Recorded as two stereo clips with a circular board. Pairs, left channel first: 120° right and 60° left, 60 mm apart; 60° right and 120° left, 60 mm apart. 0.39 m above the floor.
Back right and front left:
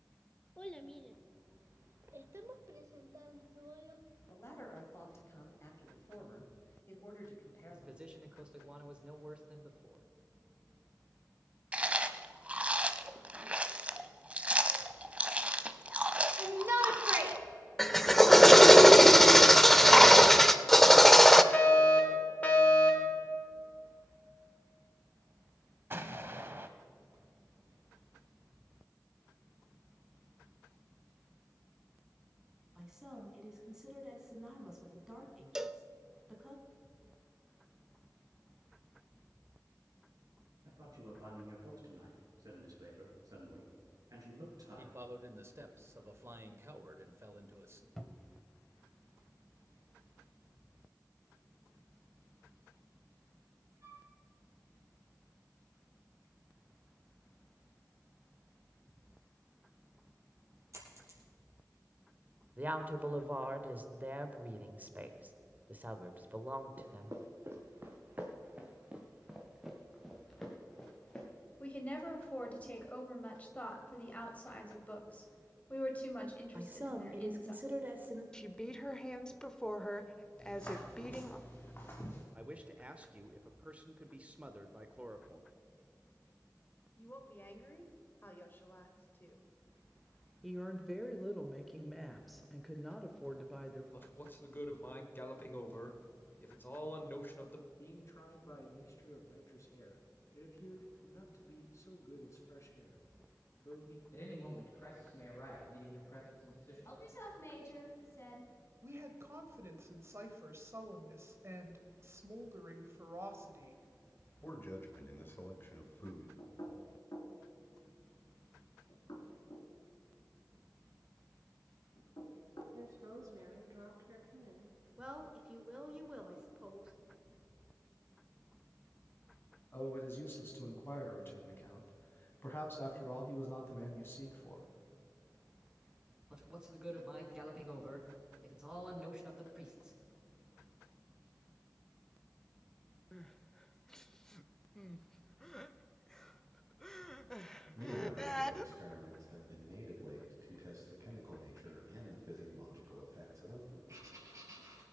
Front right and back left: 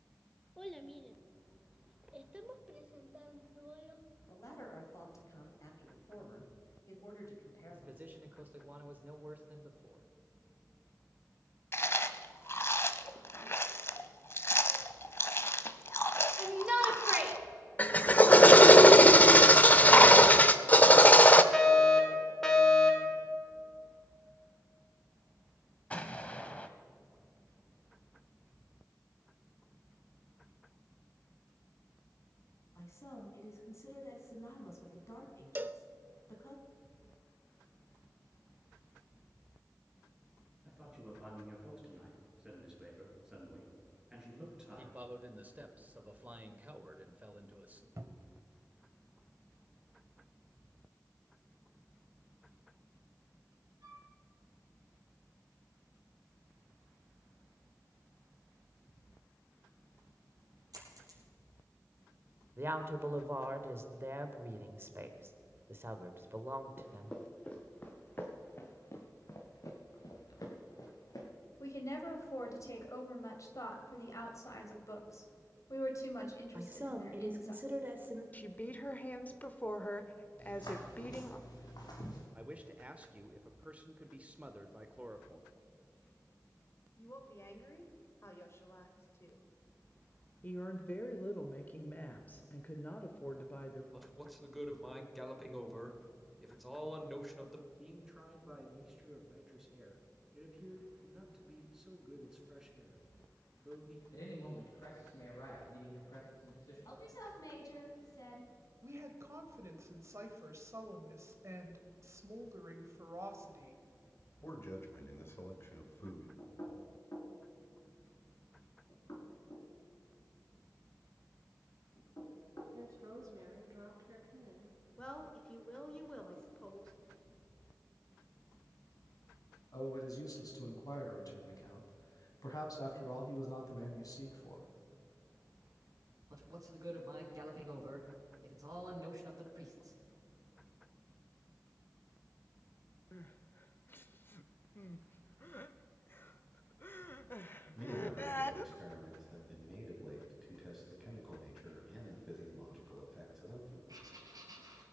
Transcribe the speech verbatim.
Hola, miren. Estamos presentando The latter are thought to come after the former in order to compare them. The position in Costaguana was no worse than before. I'm not afraid. By some, it is considered as synonymous with the Dark Ages. The coast I thought you were finding your voice tonight, said Miss Draper, suddenly, and she looked tired. He followed in the steps of a flying coward and fell into a sleep. The outer boulevard is their breathing space. The suburbs belong to them. We could never afford to take over much thought for the outsides of books. We were too much interested By some, in it is considered as... She beat her hands before her as if beating... I wish to ask you if a person could be smothered by chloroform. You won't be angry? Alyosha laughed too. He earned very little making maps and could not afford to buy their... But what's the good of my galloping over if it's all a notion of the... Being tried by a mixture of nitrous air, it appeared not to be so good as fresh air. Though he... At any moment, crisis may arise, leaving the press with some decision. Help yourself, Major, he said. We had confidence in Cypher's sullenness and smoldering ferocity. Poor judgment in the selection of food. Miss Rosemary dropped her pen. Well, if you will, you will, I suppose. Oh, it is useless to inquire, returned the Count. Perhaps, after all, he was not the man you seek for. But what's the good of my galloping over if it's all a notion of the priests? Many experiments have been made of late to test the chemical nature and physiological effects of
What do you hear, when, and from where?
0.6 s a child speaking: 120° right, 0.7 m; by 4.0 s 50° left, 1.7 m
4.3 s a man speaking: 80° right, 2.5 m
7.7 s a man speaking: 110° left, 1.1 m
11.7 s chewing: 10° right, 0.6 m
16.4 s a shout: 60° left, 1.3 m
17.8 s a drill: 35° right, 0.6 m
21.5 s a fire alarm: 130° right, 1.8 m
25.9 s an explosion: 10° left, 0.9 m
32.8 s a woman speaking: 20° right, 3 m
35.5 s a cowbell: 135° left, 0.6 m
40.6 s a man speaking: 40° left, 5.5 m
44.8 s a man speaking: 65° left, 1.2 m
48.0 s a cupboard door: 155° left, 1.0 m
53.8 s a flute: 95° left, 5 m
60.7 s a dropped coin: 100° left, 4.5 m
62.6 s a woman speaking: 105° left, 1.2 m
66.8 s footsteps: 25° left, 2.5 m; by 71.3 s 40° right, 4 m
71.6 s a woman speaking: 55° right, 2.5 m
76.5 s a woman speaking: 90° left, 1.1 m
78.3 s a woman speaking: 55° right, 0.9 m
80.4 s footsteps: 50° right, 6 m; by 82.2 s 65° right, 4.5 m
82.3 s a man speaking: 90° left, 0.9 m
87.0 s a woman speaking: 75° right, 1.6 m
90.4 s a woman speaking: 30° right, 0.9 m
93.9 s a man speaking: 150° right, 1.6 m
97.8 s a man speaking: 160° right, 3.5 m
104.1 s a man speaking: 75° right, 3.5 m
106.8 s a woman speaking: 75° right, 3.5 m
108.8 s a woman speaking: 95° left, 1.8 m
114.4 s a man speaking: 80° right, 1.9 m
116.4 s knocking: 100° right, 3 m
122.7 s a woman speaking: 90° left, 4.5 m
125.0 s a woman speaking: straight ahead, 1.3 m
129.7 s a man speaking: 65° right, 3 m
136.3 s a man speaking: 135° left, 3.5 m
143.1 s crying: 40° right, 0.5 m
147.8 s a man speaking: 35° left, 3 m
153.9 s writing: 100° left, 2.5 m